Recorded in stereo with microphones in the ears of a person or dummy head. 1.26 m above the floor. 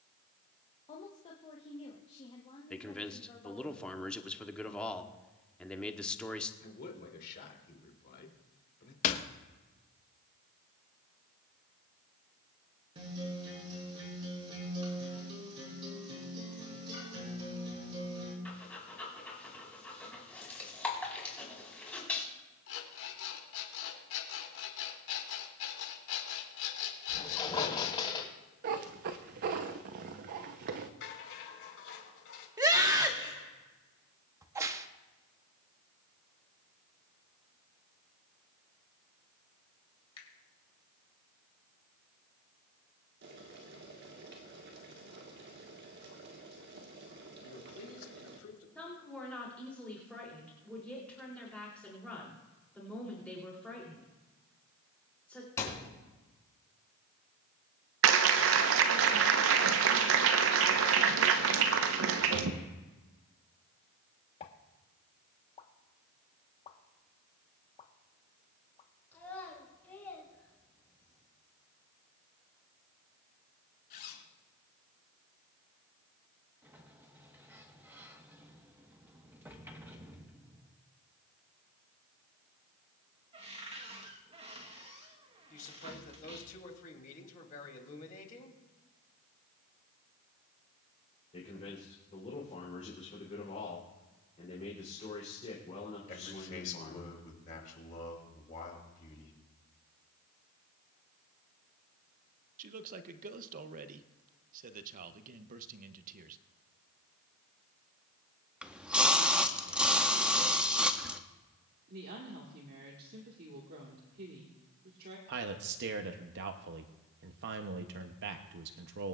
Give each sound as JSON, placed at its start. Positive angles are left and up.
{"t": 0.9, "sound": "a woman speaking", "side_deg": 35, "distance_m": 1.2}
{"t": 2.7, "sound": "a man speaking", "side_deg": 5, "distance_m": 0.9}
{"t": 6.6, "sound": "a man speaking", "side_deg": 50, "distance_m": 3.0}
{"t": 9.0, "sound": "a door slam", "side_deg": 45, "distance_m": 1.1}
{"t": 12.9, "sound": "a guitar", "side_deg": -25, "distance_m": 4.5}
{"t": 18.4, "sound": "breathing", "side_deg": 5, "distance_m": 4.0}
{"t": 22.7, "sound": "an alarm clock", "side_deg": 75, "distance_m": 4.5}
{"t": 27.1, "sound": "a squeak", "side_deg": 30, "distance_m": 2.5}
{"t": 28.6, "sound": "a cat meowing", "side_deg": -40, "distance_m": 0.8}
{"t": 31.0, "sound": "a rattle", "side_deg": 70, "distance_m": 5.5}
{"t": 32.6, "sound": "a scream", "side_deg": -15, "distance_m": 1.4}
{"t": 34.4, "sound": "a crack", "side_deg": -15, "distance_m": 0.8}
{"t": 40.2, "sound": "a finger snap", "side_deg": 30, "distance_m": 4.0}
{"t": 43.2, "sound": "boiling", "side_deg": -55, "distance_m": 1.4}
{"t": 47.4, "sound": "a man speaking", "side_deg": 75, "distance_m": 2.5}
{"t": 48.8, "sound": "a woman speaking", "side_deg": 5, "distance_m": 3.0}
{"t": 55.6, "sound": "a thud", "side_deg": 15, "distance_m": 4.0}
{"t": 58.0, "sound": "a clap", "side_deg": -65, "distance_m": 0.9}
{"t": 64.4, "sound": "a pop", "side_deg": 35, "distance_m": 1.2}
{"t": 69.1, "sound": "a child speaking", "side_deg": 10, "distance_m": 4.5}
{"t": 73.9, "sound": "a zipper", "side_deg": 55, "distance_m": 2.5}
{"t": 76.6, "sound": "a sliding door", "side_deg": -10, "distance_m": 1.2}
{"t": 83.3, "sound": "a cupboard door", "side_deg": -25, "distance_m": 1.2}
{"t": 85.5, "sound": "a man speaking", "side_deg": 40, "distance_m": 3.0}
{"t": 91.3, "sound": "a man speaking", "side_deg": 40, "distance_m": 3.0}
{"t": 96.1, "sound": "a man speaking", "side_deg": 40, "distance_m": 3.0}
{"t": 102.6, "sound": "a man speaking", "side_deg": -40, "distance_m": 0.6}
{"t": 108.6, "sound": "a splash", "side_deg": -10, "distance_m": 0.6}
{"t": 111.9, "sound": "a woman speaking", "side_deg": -50, "distance_m": 1.6}
{"t": 115.3, "sound": "a man speaking", "side_deg": -60, "distance_m": 0.8}